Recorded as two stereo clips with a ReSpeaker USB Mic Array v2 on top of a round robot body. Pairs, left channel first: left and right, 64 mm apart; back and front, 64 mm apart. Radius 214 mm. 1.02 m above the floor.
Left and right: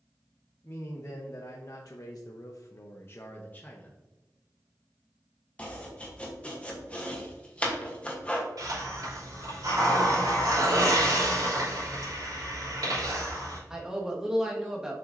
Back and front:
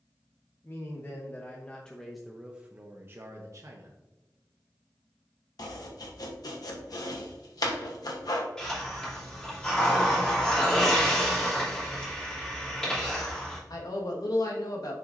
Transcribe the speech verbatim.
Meaning then that I am not to raise the roof nor jar the china. I owe what little I know about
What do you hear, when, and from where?
0.6 s a man speaking: 135° left, 1.4 m; by 4.0 s 20° left, 1.3 m
5.6 s chopping: 160° left, 1.1 m
8.6 s a hiss: 105° right, 3 m
13.7 s a man speaking: 170° right, 1.6 m